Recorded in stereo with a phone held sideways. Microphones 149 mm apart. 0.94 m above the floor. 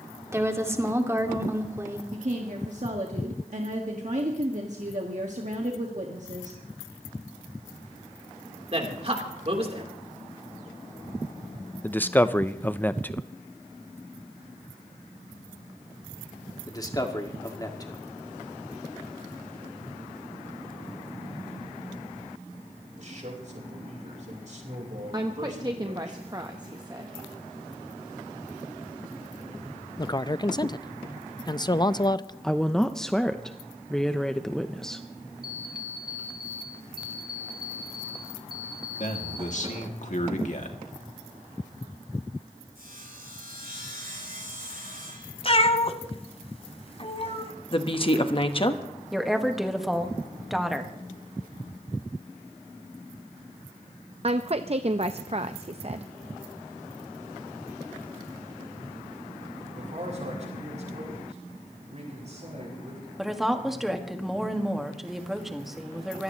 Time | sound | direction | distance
0.3 | a woman speaking | 20° right (ahead or behind) | 2 m
2.1 | a woman speaking | 55° right (ahead or behind) | 1.9 m
8.7 | a man speaking | 40° right (ahead or behind) | 3.5 m
11.8 | a man speaking | 15° left (ahead or behind) | 0.6 m
16.7 | a man speaking | 25° left (ahead or behind) | 2 m
23.0 | a man speaking | 55° right (ahead or behind) | 4.5 m
25.1 | a woman speaking | 25° right (ahead or behind) | 1.1 m
30.0 | a man speaking | 30° left (ahead or behind) | 0.5 m
32.4 | a woman speaking | 5° left (ahead or behind) | 0.7 m
35.4 | an alarm clock | 35° right (ahead or behind) | 5 m
39.0 | a man speaking | 55° left (ahead or behind) | 2 m
42.8 | sawing | 90° right | 7.5 m
45.4 | a cat meowing | 40° left (ahead or behind) | 1.2 m
47.7 | a woman speaking | 35° left (ahead or behind) | 1.2 m
49.1 | a woman speaking | centre (ahead or behind) | 1.5 m
54.2 | a woman speaking | 45° right (ahead or behind) | 0.6 m
59.8 | a man speaking | 50° right (ahead or behind) | 6 m
63.2 | a woman speaking | centre (ahead or behind) | 1.7 m